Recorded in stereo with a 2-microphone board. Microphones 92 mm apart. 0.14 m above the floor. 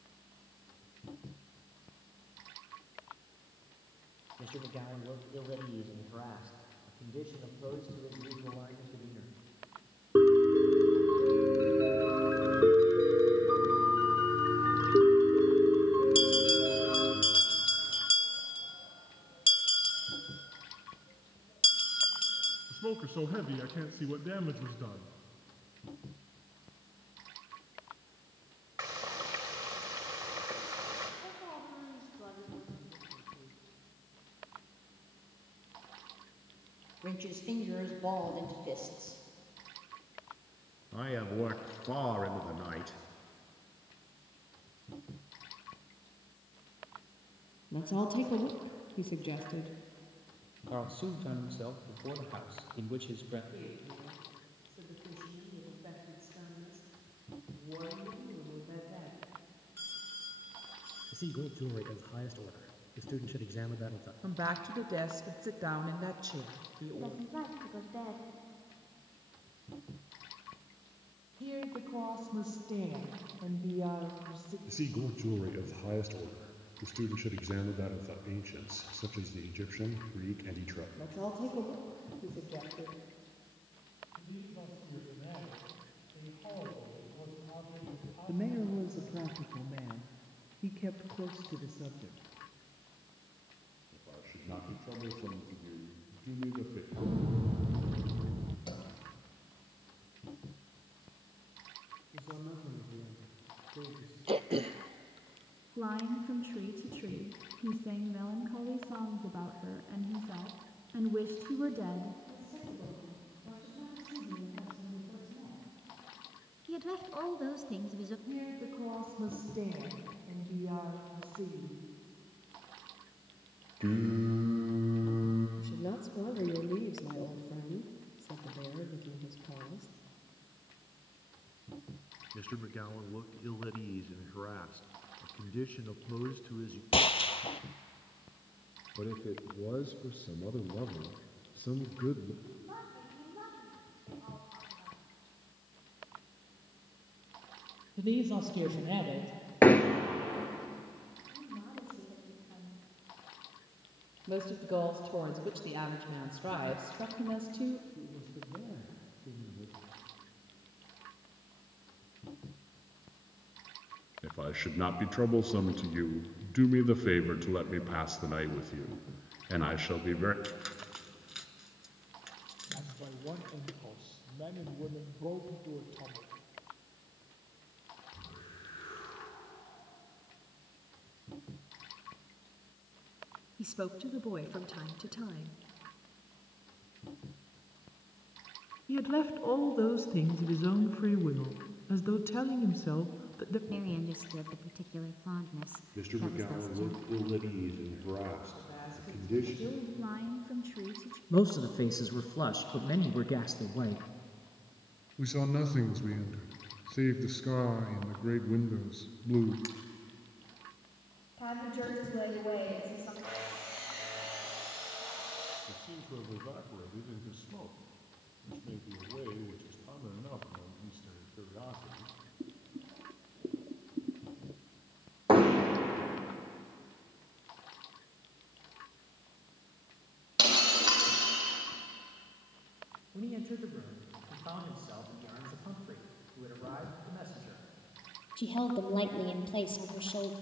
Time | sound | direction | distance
4.4 | a man speaking | 10° right (ahead or behind) | 3 m
10.2 | a piano | 30° right (ahead or behind) | 2.5 m
16.1 | a bell | 65° left (ahead or behind) | 2 m
22.7 | a man speaking | 20° right (ahead or behind) | 1.2 m
28.8 | frying | 40° right (ahead or behind) | 4.5 m
31.2 | a woman speaking | 10° left (ahead or behind) | 6.5 m
37.0 | a woman speaking | 25° right (ahead or behind) | 4 m
40.9 | a man speaking | centre (ahead or behind) | 1.5 m
47.7 | a woman speaking | 65° left (ahead or behind) | 2.5 m
50.7 | a man speaking | 70° right (ahead or behind) | 3 m
53.5 | a woman speaking | 80° right | 6 m
59.8 | a bell | 25° left (ahead or behind) | 9 m
61.1 | a man speaking | 25° left (ahead or behind) | 1.4 m
64.2 | a woman speaking | 45° right (ahead or behind) | 1.7 m
66.9 | a woman speaking | 15° right (ahead or behind) | 5 m
71.4 | a woman speaking | 65° right (ahead or behind) | 4 m
74.7 | a man speaking | 25° right (ahead or behind) | 2.5 m
81.0 | a woman speaking | 5° left (ahead or behind) | 4 m
84.2 | a man speaking | 55° left (ahead or behind) | 8 m
88.3 | a woman speaking | 10° right (ahead or behind) | 1.9 m
93.9 | a man speaking | 35° right (ahead or behind) | 3 m
96.9 | an explosion | 70° right (ahead or behind) | 1.7 m
98.7 | a sliding door | 55° left (ahead or behind) | 2.0 m
102.1 | a man speaking | 65° right (ahead or behind) | 4 m
104.3 | throat clearing | 80° right | 0.7 m
105.8 | a woman speaking | 25° right (ahead or behind) | 1.4 m
112.3 | a woman speaking | 30° right (ahead or behind) | 9.5 m
116.7 | a woman speaking | 5° right (ahead or behind) | 1.4 m
118.3 | a woman speaking | 65° right (ahead or behind) | 6 m
123.8 | singing | 65° right (ahead or behind) | 5.5 m
125.6 | a woman speaking | 35° left (ahead or behind) | 3.5 m
132.3 | a man speaking | 15° left (ahead or behind) | 1.2 m
136.9 | a gunshot | 75° left (ahead or behind) | 0.6 m
138.9 | a man speaking | 20° left (ahead or behind) | 1.7 m
142.4 | a woman speaking | 50° right (ahead or behind) | 7 m
148.0 | a man speaking | 45° right (ahead or behind) | 3.5 m
149.6 | hammering | 20° left (ahead or behind) | 1.8 m
151.2 | a woman speaking | 20° right (ahead or behind) | 9.5 m
154.3 | a woman speaking | 60° right (ahead or behind) | 3 m
157.9 | a man speaking | 25° right (ahead or behind) | 4 m
164.2 | a man speaking | 5° right (ahead or behind) | 1.6 m
170.4 | a squeak | 5° right (ahead or behind) | 1.0 m
172.7 | a man speaking | 60° right (ahead or behind) | 2.5 m
178.1 | a whoosh | 50° left (ahead or behind) | 8 m
183.6 | a woman speaking | 10° right (ahead or behind) | 1.2 m
188.9 | a woman speaking | 25° left (ahead or behind) | 1.3 m
193.7 | a woman speaking | 15° right (ahead or behind) | 1.3 m
195.9 | a man speaking | 30° right (ahead or behind) | 2.5 m
198.6 | a woman speaking | 40° left (ahead or behind) | 7.5 m
200.0 | a woman speaking | 30° right (ahead or behind) | 1.8 m
201.3 | a man speaking | 40° left (ahead or behind) | 1.4 m
205.2 | a man speaking | 5° left (ahead or behind) | 2.0 m
209.7 | a ringtone | 35° right (ahead or behind) | 1.8 m
211.4 | a woman speaking | 55° left (ahead or behind) | 9 m
213.2 | sawing | 15° right (ahead or behind) | 9 m
215.7 | a man speaking | 15° right (ahead or behind) | 3.5 m
222.4 | boiling | 75° right (ahead or behind) | 0.9 m
225.3 | hammering | 60° right (ahead or behind) | 5.5 m
230.4 | breaking glass | 50° right (ahead or behind) | 8 m
233.1 | a man speaking | 65° right (ahead or behind) | 7 m
238.4 | a woman speaking | 60° left (ahead or behind) | 2.5 m